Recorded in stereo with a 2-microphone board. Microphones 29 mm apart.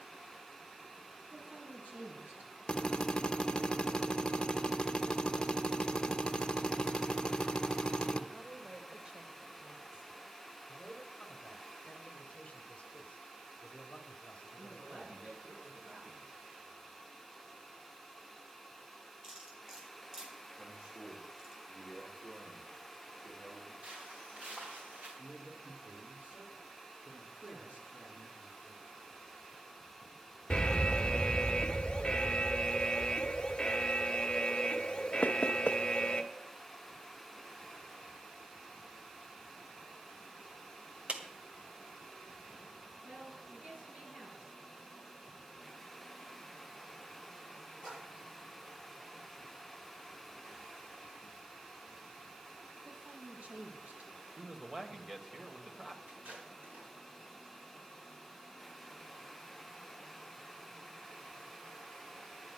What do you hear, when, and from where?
1.3 s a woman speaking: 80° right, 5.5 m; by 2.5 s 65° right (ahead or behind), 4.5 m
2.7 s a drill: 30° left (ahead or behind), 0.8 m
8.3 s a woman speaking: 45° right (ahead or behind), 1.4 m
10.7 s a man speaking: 50° left (ahead or behind), 1.4 m
14.6 s a man speaking: 75° right (ahead or behind), 5 m
19.2 s cutlery clinking: 35° right (ahead or behind), 7 m
20.6 s a man speaking: 45° right (ahead or behind), 7.5 m
23.8 s footsteps: 60° right (ahead or behind), 5 m; by 25.1 s 80° right, 4 m
25.2 s a man speaking: 75° right (ahead or behind), 4 m
30.5 s an alarm: 25° left (ahead or behind), 1.4 m
35.2 s knocking: 55° left (ahead or behind), 0.7 m
41.1 s a clap: 45° right (ahead or behind), 1.7 m
43.0 s a woman speaking: 55° right (ahead or behind), 5 m
47.8 s a splash: 55° right (ahead or behind), 8.5 m
52.9 s a woman speaking: 70° right (ahead or behind), 2.5 m
54.4 s a man speaking: 25° right (ahead or behind), 1.4 m
56.1 s tape being pulled: 75° right (ahead or behind), 5 m